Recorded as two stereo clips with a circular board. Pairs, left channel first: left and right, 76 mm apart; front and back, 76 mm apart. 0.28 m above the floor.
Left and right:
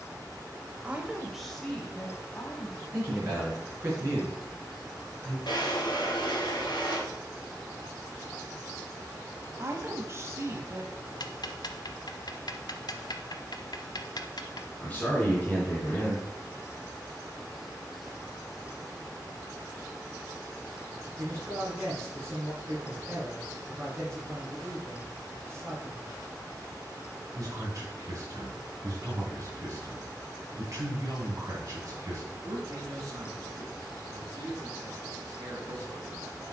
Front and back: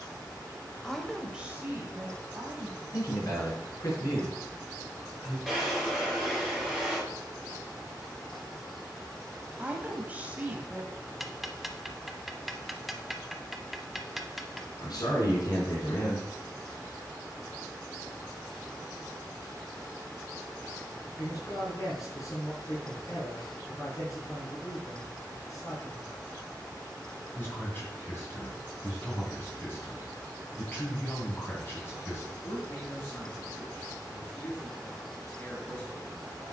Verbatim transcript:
I don't see where are you? Thinking about it with you. I don't see where. I'm sorry you can't take her in. We must put our guests to somewhat frequent errors of identifying the evil slightly. Who's Cratchit Pistol? Who's Thomas Pistol? The two young Cratchits Pistol. We'll take no sign of the truth. Refusing to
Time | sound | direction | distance
0.8 | a woman speaking | 65° right | 1.0 m
2.9 | a man speaking | 35° right | 4 m
5.5 | a drawer | 95° left | 2.5 m
9.6 | a woman speaking | 120° right | 1.2 m
11.2 | ticking | 90° left | 0.7 m
14.8 | a man speaking | 15° left | 2.5 m
21.2 | a man speaking | 40° right | 3.5 m
27.4 | a man speaking | 55° right | 2.5 m
32.3 | a man speaking | 60° right | 4 m